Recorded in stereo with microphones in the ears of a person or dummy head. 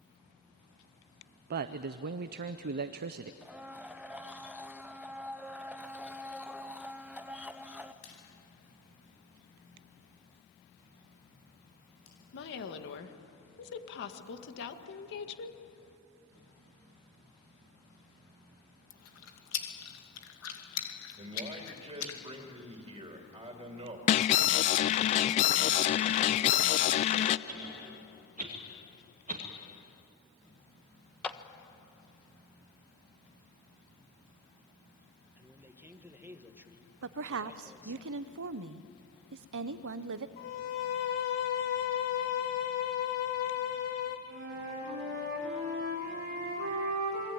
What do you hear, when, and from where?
1.5 s a man speaking: 50° right (ahead or behind), 0.5 m
3.4 s a blender: 5° right (ahead or behind), 0.8 m
8.0 s a pop: 85° left, 9.5 m
12.3 s a woman speaking: 65° left (ahead or behind), 1.9 m
18.9 s chewing: 80° left, 2.5 m
21.2 s a man speaking: 30° right (ahead or behind), 3 m
24.1 s an alarm: 40° left (ahead or behind), 0.6 m
27.5 s a whoosh: 40° right (ahead or behind), 2.5 m
31.2 s a clap: 5° left (ahead or behind), 1.1 m
35.4 s a man speaking: 15° right (ahead or behind), 1.5 m
37.0 s a woman speaking: 65° right (ahead or behind), 0.9 m
40.4 s a violin: 50° left (ahead or behind), 1.8 m
44.3 s a flute: 50° right (ahead or behind), 7 m